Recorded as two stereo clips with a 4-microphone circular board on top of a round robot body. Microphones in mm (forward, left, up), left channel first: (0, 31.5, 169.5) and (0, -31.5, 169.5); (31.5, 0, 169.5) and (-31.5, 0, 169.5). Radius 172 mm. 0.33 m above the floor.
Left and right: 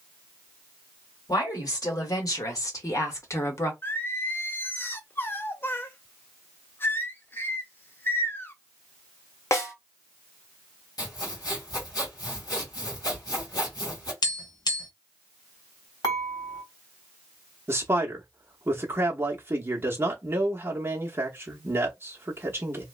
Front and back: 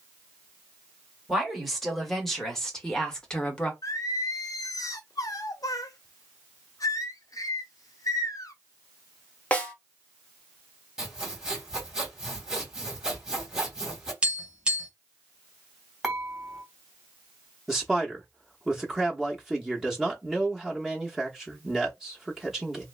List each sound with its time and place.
1.3 s a woman speaking: 90° left, 2.5 m; by 3.7 s 65° left, 1.4 m
3.8 s singing: 30° left, 0.5 m
9.5 s a snare drum: 60° left, 1.5 m
11.0 s sawing: 100° left, 2.5 m
14.2 s tapping: 105° left, 1.1 m
16.0 s dishes clattering: 95° left, 2.5 m
17.7 s a man speaking: 100° right, 1.0 m